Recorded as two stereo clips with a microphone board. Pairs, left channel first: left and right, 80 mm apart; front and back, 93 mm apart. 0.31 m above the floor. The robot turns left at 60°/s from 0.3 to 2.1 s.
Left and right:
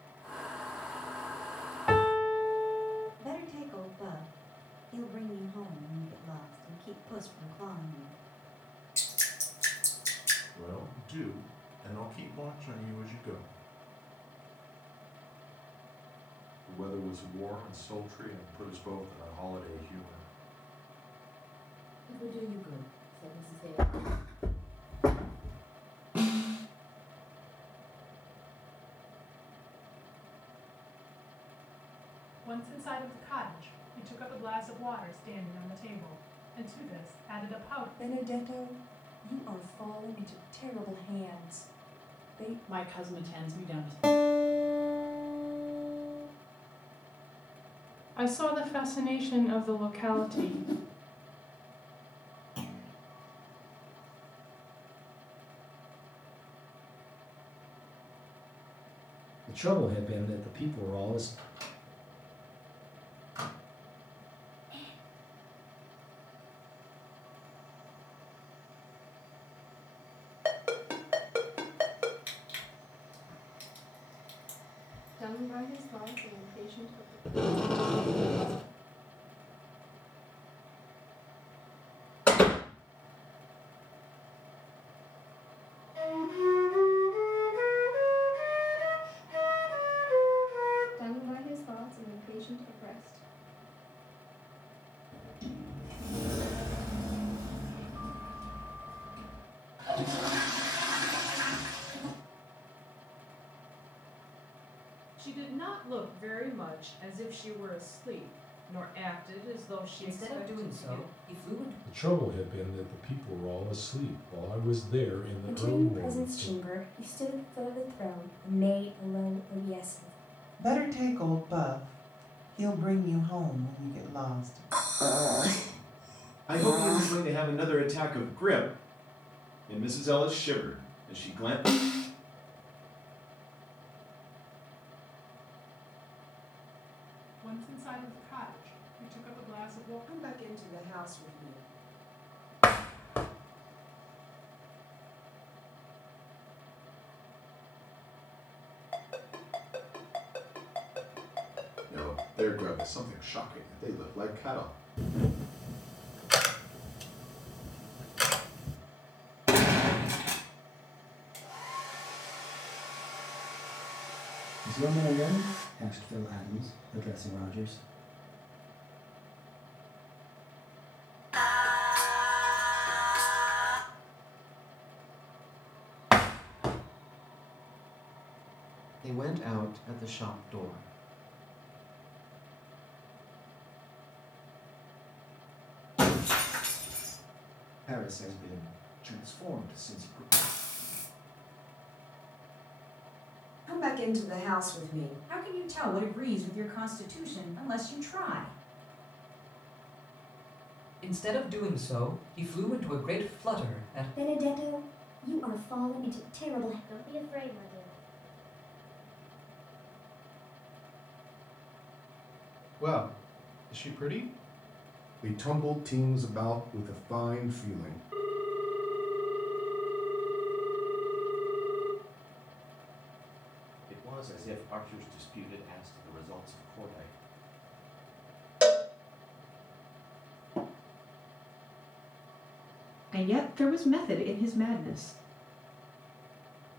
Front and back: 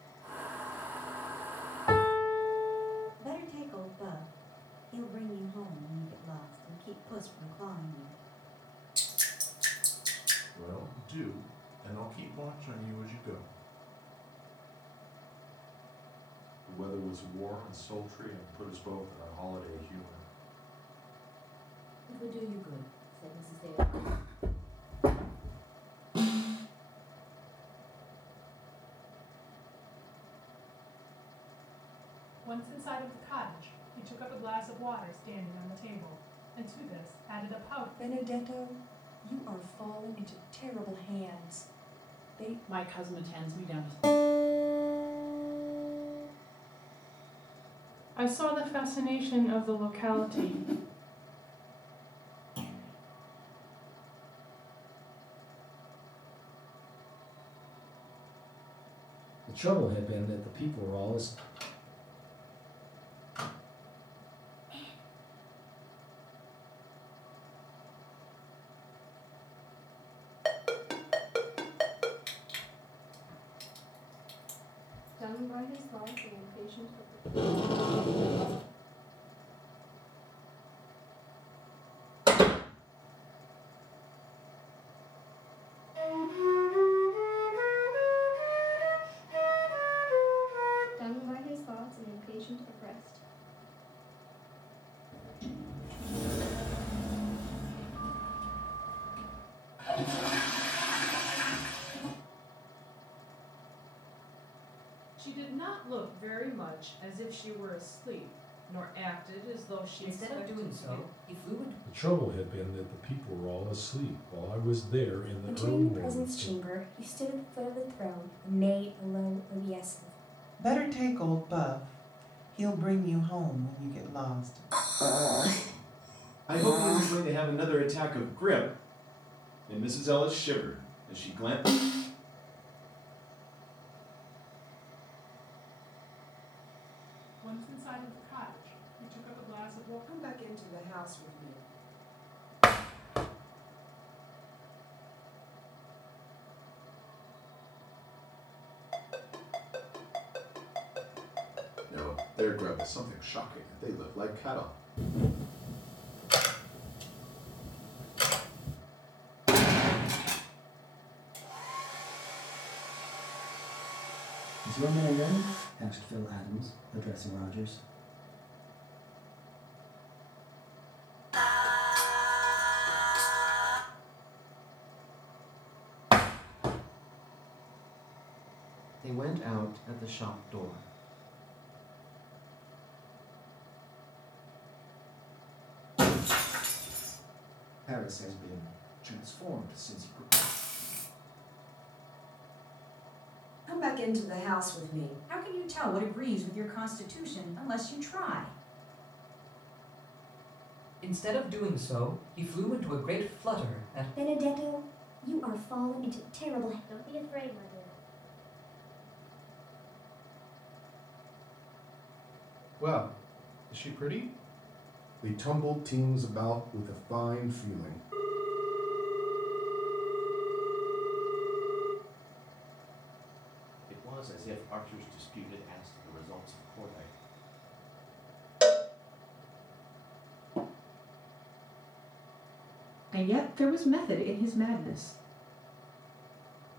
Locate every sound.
1.9 s a piano: 5° right, 0.7 m; by 3.1 s 15° right, 0.7 m
3.2 s a woman speaking: 155° right, 1.2 m
9.0 s dripping: 150° left, 1.8 m
10.6 s a man speaking: 175° left, 1.8 m
16.7 s a man speaking: 145° right, 2 m
22.1 s a woman speaking: 65° left, 1.5 m
23.8 s a thud: 175° left, 2.5 m
26.1 s a snare drum: 155° right, 0.9 m
32.5 s a woman speaking: 175° right, 3 m
38.0 s a woman speaking: 80° left, 0.9 m
42.7 s a woman speaking: 130° right, 1.7 m
44.0 s a guitar: 20° right, 0.7 m
48.2 s a woman speaking: 160° left, 0.9 m
50.1 s a whoosh: 75° left, 0.5 m
52.6 s a clunk: 165° right, 1.1 m
59.5 s a man speaking: 175° right, 2.5 m
61.4 s a microwave: 85° right, 1.4 m
64.7 s whispering: 120° right, 1.6 m
70.5 s a ringtone: 90° right, 0.8 m
72.3 s crushing: 70° right, 1.6 m
75.2 s a woman speaking: 175° right, 1.4 m
77.2 s tape being pulled: 10° left, 0.6 m
82.3 s a door slam: 165° left, 2 m
86.0 s a flute: 140° right, 2.0 m
91.0 s a woman speaking: 75° left, 1.5 m
95.1 s a sliding door: 60° right, 1.3 m
99.8 s a toilet flushing: 70° right, 0.7 m
105.2 s a woman speaking: 150° right, 1.9 m
110.0 s a man speaking: 130° right, 1.4 m
111.8 s a man speaking: 20° left, 1.2 m
115.5 s a woman speaking: 85° left, 1.0 m
120.6 s a woman speaking: 85° right, 1.2 m
124.7 s breathing: 150° right, 1.6 m
126.5 s a man speaking: 165° left, 2 m
131.7 s a snare drum: 10° left, 0.6 m
137.4 s a woman speaking: 175° left, 2.5 m
140.1 s a woman speaking: 135° right, 2.0 m
142.6 s a door slam: 95° left, 0.6 m
148.9 s a ringtone: 40° left, 0.9 m
151.9 s a man speaking: 145° right, 2.5 m
155.0 s a camera shutter: straight ahead, 0.6 m
159.5 s a gunshot: 140° right, 0.8 m
161.3 s a hair dryer: 175° right, 2.5 m
164.7 s a man speaking: 130° right, 2.5 m
171.3 s singing: 160° right, 0.9 m
176.1 s a door slam: 170° right, 1.2 m
179.0 s a man speaking: straight behind, 0.9 m
186.0 s breaking glass: 165° left, 1.8 m
187.9 s a man speaking: 160° left, 1.8 m
190.3 s dishes clattering: 85° left, 1.1 m
193.7 s a woman speaking: 130° right, 2.5 m
195.3 s a woman speaking: 85° right, 2 m
201.0 s a man speaking: 155° left, 1.5 m
204.2 s a woman speaking: 105° left, 1.1 m
206.9 s a woman speaking: 65° right, 1.2 m
212.8 s a man speaking: 160° left, 0.8 m
215.2 s a man speaking: 165° right, 2.5 m
218.1 s a ringtone: 45° right, 0.6 m
223.9 s a man speaking: 120° right, 1.7 m
228.6 s a cowbell: 125° right, 0.8 m
230.6 s tapping: 170° right, 1.7 m
233.1 s a woman speaking: 165° right, 2.5 m